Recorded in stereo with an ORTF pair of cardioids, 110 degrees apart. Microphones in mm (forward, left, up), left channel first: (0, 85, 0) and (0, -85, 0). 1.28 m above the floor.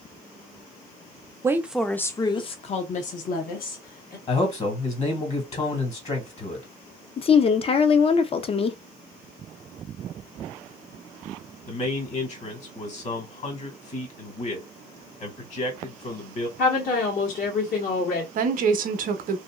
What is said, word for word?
Wait for us, Ruth, called Missus Levis. I hope so. His name will give tone and strength to it. It seems entirely wonderful to me. The main entrance was some hundred feet in width and projected from the building. Haven't I almost everything all read? Then Jason took the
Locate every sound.
1.4 s a woman speaking: 15° right, 0.6 m; by 4.2 s 65° left, 1.4 m
4.3 s a man speaking: 40° left, 1.7 m
7.2 s a woman speaking: 35° left, 0.6 m
11.7 s a man speaking: 45° left, 1.7 m
16.6 s a woman speaking: 55° left, 1.4 m
18.4 s a woman speaking: 55° right, 0.8 m